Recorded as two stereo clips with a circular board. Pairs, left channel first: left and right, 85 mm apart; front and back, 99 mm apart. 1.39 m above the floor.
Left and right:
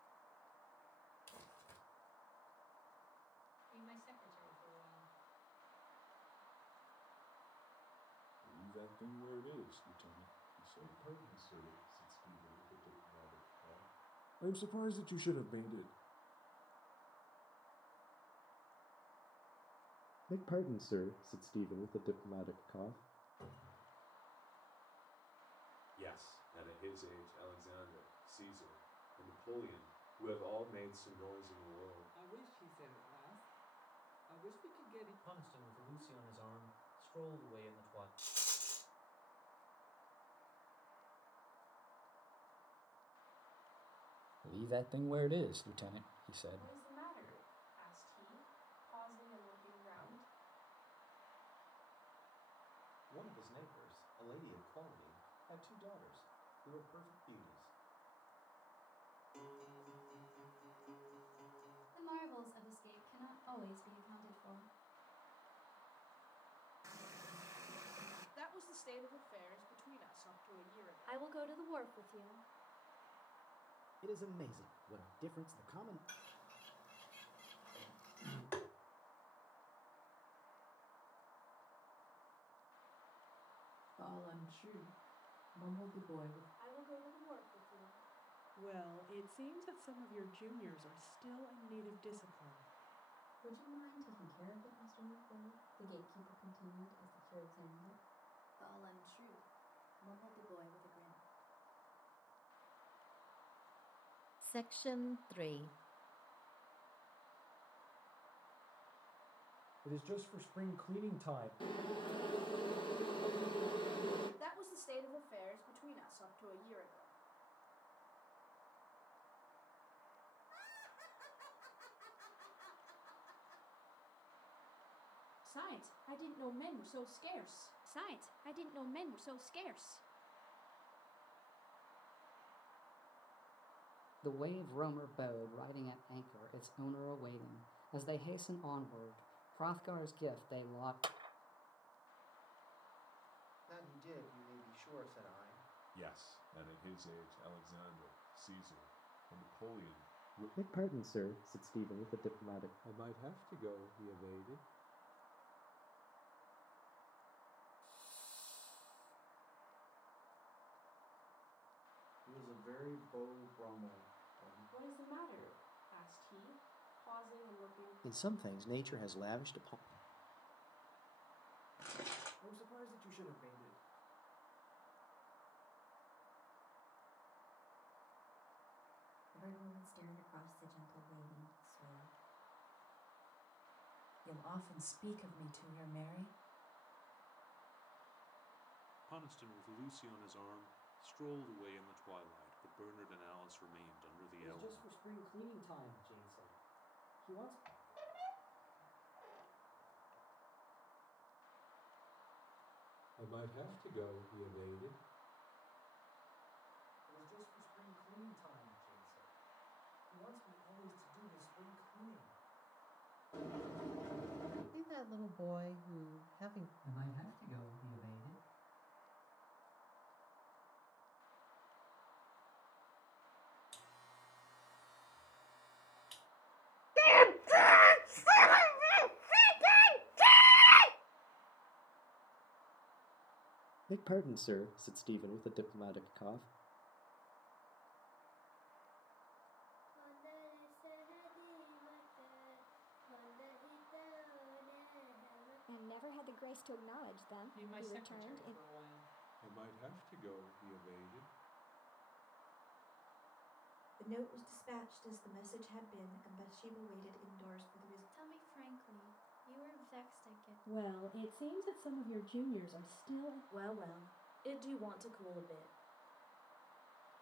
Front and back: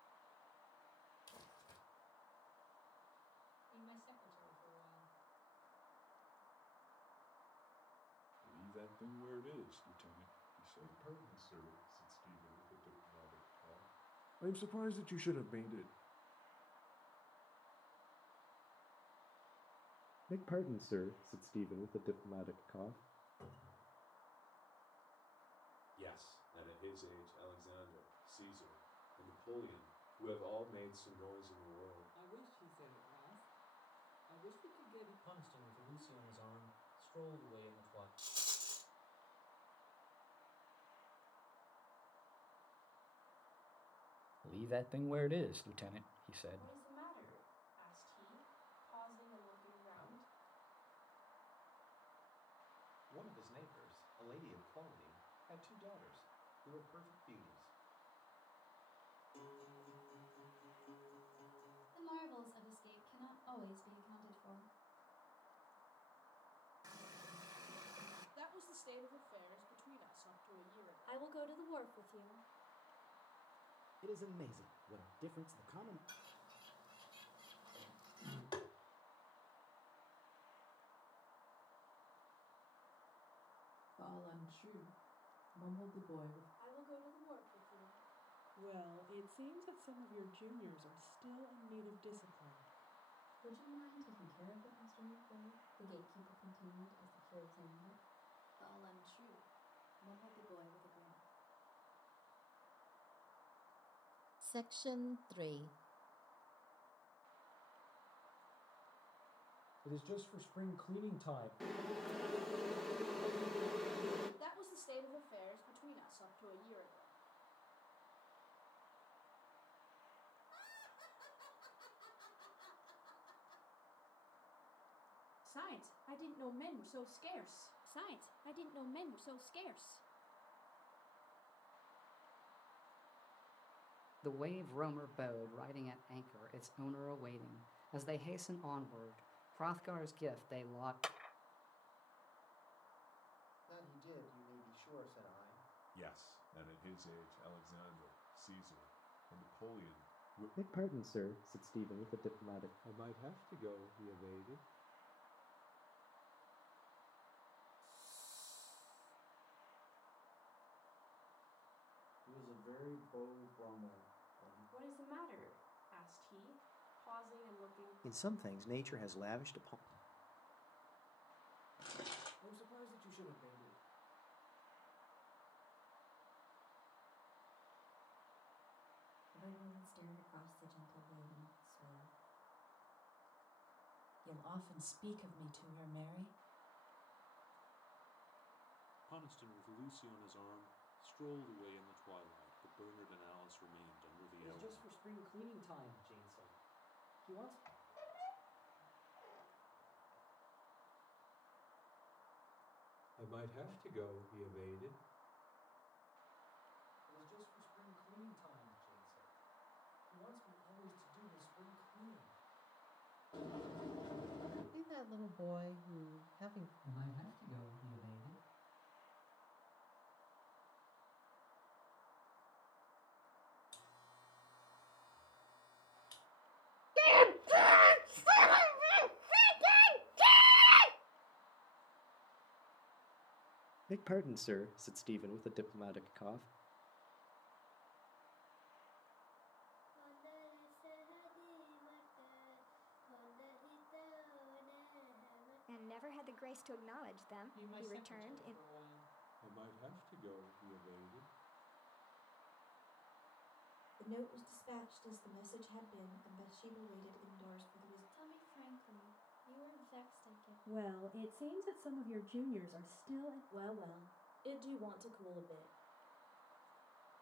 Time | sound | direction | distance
1.3 | crumpling | 30° left | 1.9 m
3.7 | a woman speaking | 5° left | 5.5 m
8.4 | a man speaking | 95° left | 1.7 m
10.8 | a man speaking | 80° left | 4 m
14.4 | a man speaking | 75° left | 0.7 m
20.3 | a man speaking | 70° left | 0.6 m
23.4 | a cupboard door | 50° left | 3 m
26.0 | a man speaking | 30° left | 5 m
32.1 | a man speaking | 5° right | 5 m
35.2 | a man speaking | 15° left | 5.5 m
38.2 | a rattle | 155° left | 2.5 m
44.4 | a man speaking | 105° right | 0.6 m
46.6 | a woman speaking | 35° left | 6.5 m
53.1 | a man speaking | 95° left | 3 m
59.3 | a guitar | 5° right | 5 m
61.9 | a woman speaking | 30° left | 5.5 m
66.8 | a running tap | 140° right | 0.8 m
68.4 | a woman speaking | 170° left | 1.3 m
71.0 | a woman speaking | 15° right | 1.2 m
74.0 | a man speaking | 155° right | 0.8 m
76.1 | a bird | 160° left | 2.5 m
78.5 | tapping | 25° left | 2 m
84.0 | a woman speaking | 25° left | 2.5 m
86.6 | a woman speaking | 20° left | 5 m
88.6 | a woman speaking | 175° left | 1.1 m
93.4 | a woman speaking | 45° left | 4.5 m
98.6 | a woman speaking | 30° left | 3 m
104.4 | a woman speaking | 160° left | 0.5 m
109.8 | a man speaking | 25° right | 1.1 m
111.6 | boiling | 85° left | 2 m
114.4 | a woman speaking | 25° left | 3 m
120.5 | laughter | 30° left | 5 m
125.5 | a woman speaking | 50° left | 2.5 m
127.9 | a woman speaking | 10° right | 0.7 m
134.2 | a man speaking | 90° left | 1.0 m
141.0 | a clap | 100° right | 0.6 m
143.7 | a man speaking | 5° left | 3 m
145.9 | a man speaking | 35° right | 1.0 m
150.6 | a man speaking | 45° left | 0.6 m
152.8 | a man speaking | 135° right | 0.5 m
157.8 | a hiss | 155° left | 1.4 m
162.3 | a man speaking | 10° left | 2.5 m
164.7 | a woman speaking | 95° left | 3.5 m
168.0 | a man speaking | 60° left | 0.7 m
169.9 | crumpling | 30° left | 3 m
172.4 | a man speaking | 15° left | 2.5 m
179.3 | a woman speaking | 35° left | 5 m
184.2 | a woman speaking | 150° left | 2.5 m
189.1 | a man speaking | 5° right | 1.0 m
194.4 | a man speaking | 95° left | 3.5 m
197.7 | a squeak | 25° right | 1.5 m
203.2 | a man speaking | 95° left | 3.5 m
207.1 | a man speaking | 35° left | 6 m
213.3 | boiling | 30° left | 4.5 m
214.7 | a woman speaking | 145° right | 0.9 m
216.8 | a man speaking | 35° left | 6.5 m
223.7 | a buzzer | straight ahead | 1.7 m
227.0 | a scream | 150° left | 0.7 m
233.9 | a man speaking | 85° left | 0.7 m
239.9 | singing | 40° left | 4.5 m
245.7 | a woman speaking | 95° left | 0.6 m
247.6 | a woman speaking | straight ahead | 3 m
249.4 | a man speaking | 175° left | 1.3 m
254.0 | a woman speaking | 10° left | 5 m
258.1 | a woman speaking | straight ahead | 2.5 m
260.7 | a woman speaking | 115° left | 1.6 m
263.5 | a woman speaking | 175° left | 1.9 m